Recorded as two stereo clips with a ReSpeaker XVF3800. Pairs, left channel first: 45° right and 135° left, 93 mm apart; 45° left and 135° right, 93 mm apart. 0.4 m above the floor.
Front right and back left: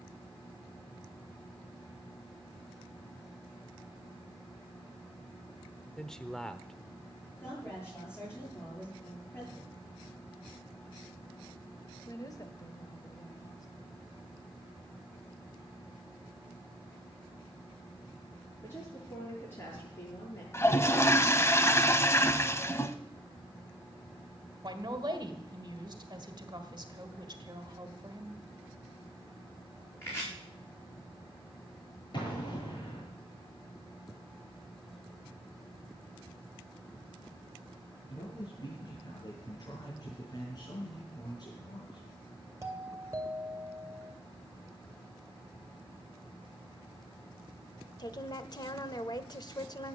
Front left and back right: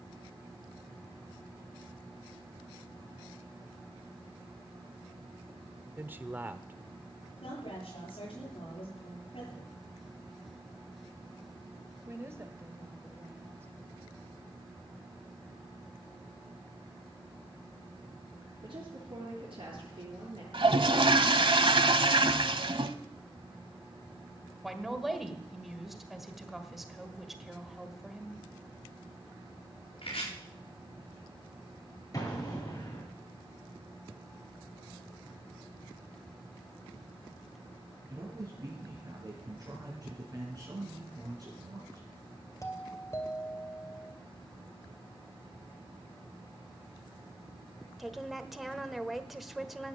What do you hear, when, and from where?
6.0 s a man speaking: 115° right, 0.8 m
7.4 s a woman speaking: 20° left, 8.5 m
12.1 s a woman speaking: 80° right, 1.7 m
18.6 s a woman speaking: 105° right, 6.5 m
20.5 s a toilet flushing: 105° right, 0.9 m
24.6 s a woman speaking: 140° left, 1.8 m
30.0 s chopping: 20° left, 8.5 m
32.1 s an explosion: 10° right, 8 m
38.1 s a man speaking: 90° right, 4.5 m
42.6 s a doorbell: 85° left, 1.8 m
48.0 s a woman speaking: 50° right, 1.0 m